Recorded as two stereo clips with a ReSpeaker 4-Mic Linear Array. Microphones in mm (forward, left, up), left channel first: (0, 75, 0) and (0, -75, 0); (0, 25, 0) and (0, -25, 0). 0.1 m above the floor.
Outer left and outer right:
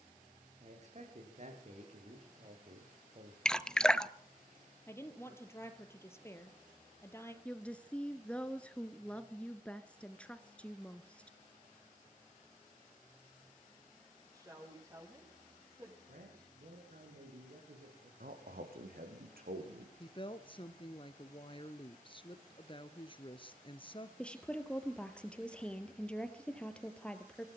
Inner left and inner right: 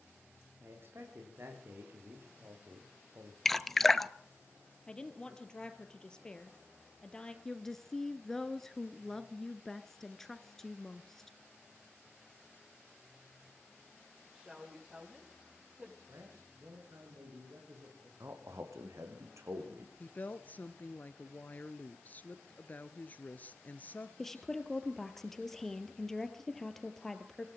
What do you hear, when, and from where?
0.6 s a man speaking: 50° right (ahead or behind), 8 m
3.5 s dripping: 5° left (ahead or behind), 0.7 m
4.9 s a woman speaking: 15° left (ahead or behind), 2.5 m
7.5 s a woman speaking: 10° left (ahead or behind), 1.1 m
14.3 s a woman speaking: 20° right (ahead or behind), 6 m
16.1 s a man speaking: 70° right (ahead or behind), 7 m
18.2 s a man speaking: 80° right, 5.5 m
20.0 s a woman speaking: 35° left (ahead or behind), 1.3 m
24.2 s a woman speaking: 5° left (ahead or behind), 2.5 m